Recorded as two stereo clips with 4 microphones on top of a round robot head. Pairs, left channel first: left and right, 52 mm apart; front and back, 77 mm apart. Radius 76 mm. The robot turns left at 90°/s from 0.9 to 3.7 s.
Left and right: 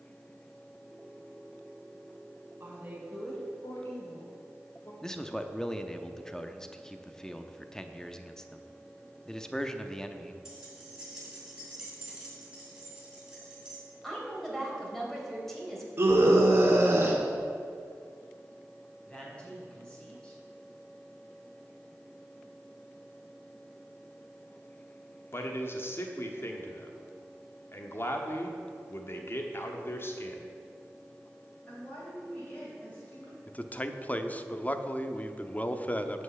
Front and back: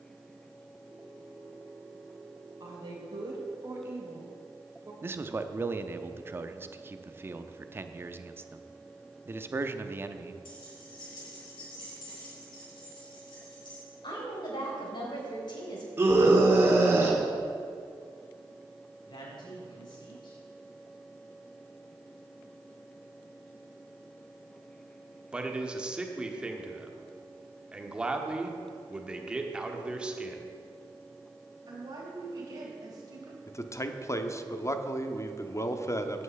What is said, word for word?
This was what really enabled the Trojans to keep the field for ten years against them. The dispersion of the enemy. I'm on the back of number thirteen is... Vanity conceit. But it is a sickly thing to them, and gladly would they get out of their skin. And why do we begin as stupid? It's a tight place, but luckily we've been well fed up to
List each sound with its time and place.
2.6 s a woman speaking: 130° right, 3 m; by 4.9 s 130° left, 3 m
5.0 s a man speaking: 160° left, 0.7 m
10.4 s keys jangling: 10° right, 4.5 m
14.0 s a woman speaking: 5° left, 3.5 m
16.0 s a scream: 125° right, 1.5 m
19.1 s a man speaking: 20° left, 4.5 m
25.3 s a man speaking: 110° left, 1.3 m
31.7 s a woman speaking: 150° left, 3 m
33.5 s a man speaking: 40° left, 0.9 m